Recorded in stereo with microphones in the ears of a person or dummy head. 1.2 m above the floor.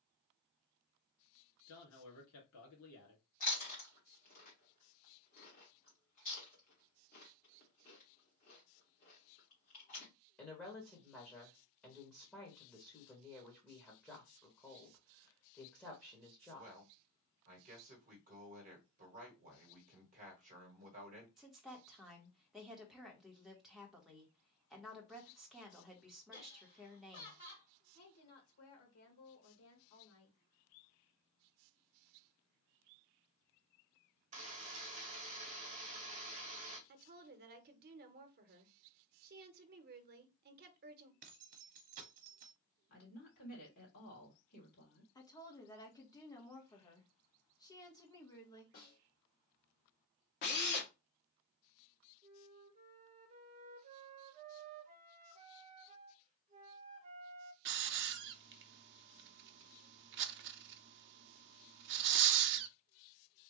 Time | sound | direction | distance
1.7 | a man speaking | 80° left | 1.7 m
3.4 | chewing | 40° left (ahead or behind) | 1.5 m
10.4 | a woman speaking | 10° left (ahead or behind) | 1.2 m
16.6 | a man speaking | 35° right (ahead or behind) | 1.3 m
21.4 | a woman speaking | centre (ahead or behind) | 1.0 m
26.3 | laughter | 50° left (ahead or behind) | 2 m
27.9 | a woman speaking | 70° left (ahead or behind) | 1.7 m
34.3 | a buzzer | 35° right (ahead or behind) | 1.3 m
36.9 | a woman speaking | 50° right (ahead or behind) | 0.7 m
41.2 | keys jangling | 45° right (ahead or behind) | 1.0 m
42.9 | a woman speaking | 50° left (ahead or behind) | 2.5 m
45.1 | a woman speaking | 20° left (ahead or behind) | 1.0 m
48.7 | a snare drum | 50° left (ahead or behind) | 1.7 m
50.4 | a drill | 50° left (ahead or behind) | 1.0 m
52.2 | a flute | 35° right (ahead or behind) | 0.5 m
57.6 | a hiss | 60° right (ahead or behind) | 0.5 m